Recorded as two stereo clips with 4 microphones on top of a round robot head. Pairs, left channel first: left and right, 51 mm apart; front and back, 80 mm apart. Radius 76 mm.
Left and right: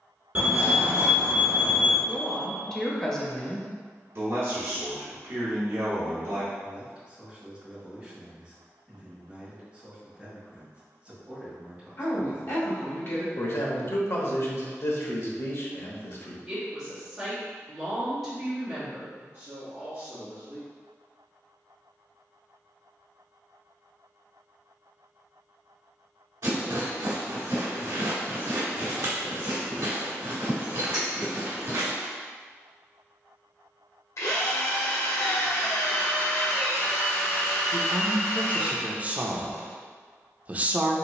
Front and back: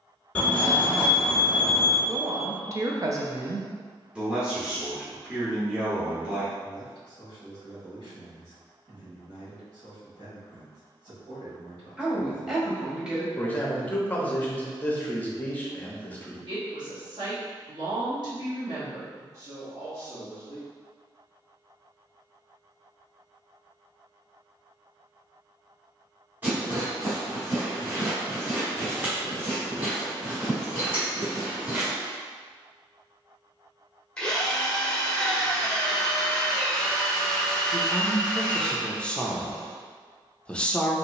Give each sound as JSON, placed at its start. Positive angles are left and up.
{"t": 0.3, "sound": "a fire alarm", "azimuth_deg": -60, "distance_m": 1.6}
{"t": 2.1, "sound": "a woman speaking", "azimuth_deg": 160, "distance_m": 0.7}
{"t": 4.2, "sound": "a man speaking", "azimuth_deg": -110, "distance_m": 1.1}
{"t": 6.6, "sound": "a man speaking", "azimuth_deg": -160, "distance_m": 2.0}
{"t": 12.0, "sound": "a woman speaking", "azimuth_deg": 100, "distance_m": 1.6}
{"t": 13.4, "sound": "a man speaking", "azimuth_deg": 65, "distance_m": 0.9}
{"t": 16.5, "sound": "a woman speaking", "azimuth_deg": 180, "distance_m": 1.8}
{"t": 19.3, "sound": "a man speaking", "azimuth_deg": -140, "distance_m": 1.1}
{"t": 26.4, "sound": "a rattle", "azimuth_deg": -110, "distance_m": 1.1}
{"t": 30.9, "sound": "cutlery clinking", "azimuth_deg": -170, "distance_m": 1.3}
{"t": 34.2, "sound": "a drill", "azimuth_deg": 80, "distance_m": 1.3}
{"t": 37.7, "sound": "a woman speaking", "azimuth_deg": -65, "distance_m": 0.6}